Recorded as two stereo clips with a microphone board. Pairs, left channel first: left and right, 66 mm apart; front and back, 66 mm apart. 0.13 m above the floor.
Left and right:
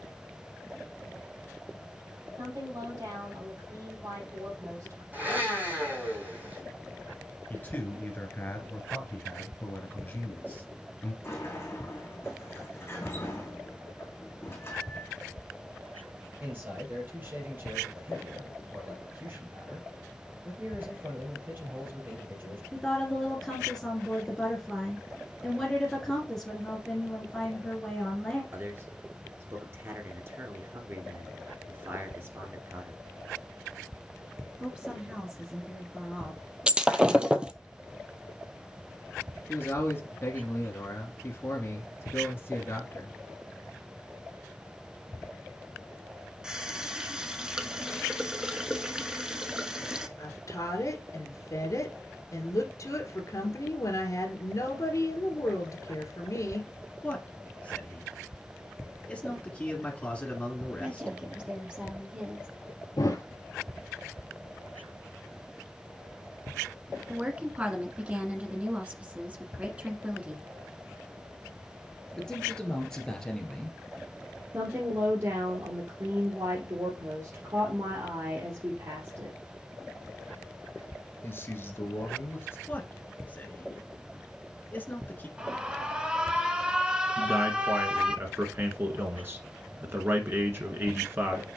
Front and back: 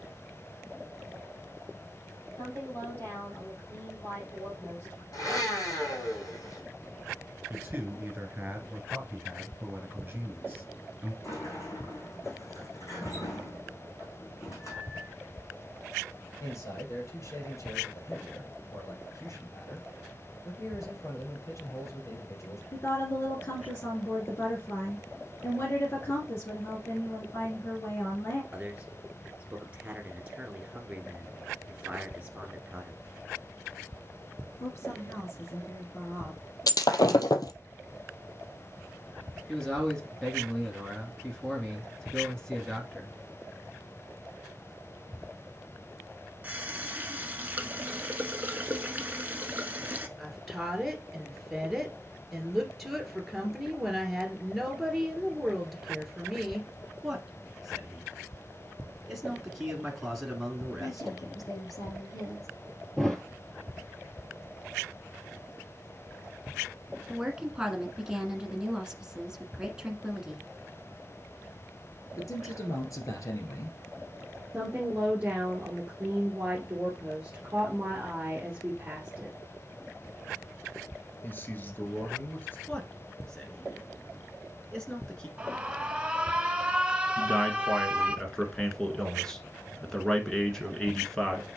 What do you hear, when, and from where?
2.4 s a woman speaking: 55° right, 4 m
5.1 s a blender: 25° right, 3 m
7.5 s a man speaking: 140° left, 1.5 m
11.2 s a sliding door: 35° left, 3.5 m
16.4 s a man speaking: 35° right, 3.5 m
22.7 s a woman speaking: 15° left, 1.6 m
28.5 s a man speaking: 120° right, 1.6 m
34.6 s a woman speaking: 20° right, 2 m
36.7 s breaking glass: 15° right, 0.6 m
39.5 s a man speaking: 70° left, 1.8 m
46.4 s a running tap: 155° right, 0.9 m
50.2 s a woman speaking: 90° left, 2 m
57.0 s a man speaking: 105° left, 1.5 m
60.8 s a woman speaking: 20° right, 3 m
63.0 s a thud: 85° left, 1.5 m
67.1 s a woman speaking: 120° right, 1.4 m
72.2 s a man speaking: 10° left, 2 m
74.5 s a woman speaking: 115° right, 1.8 m
81.2 s a man speaking: 50° left, 1.9 m
82.7 s a man speaking: 65° left, 1.4 m
85.4 s an alarm: 140° right, 0.8 m
87.2 s a man speaking: 75° right, 1.4 m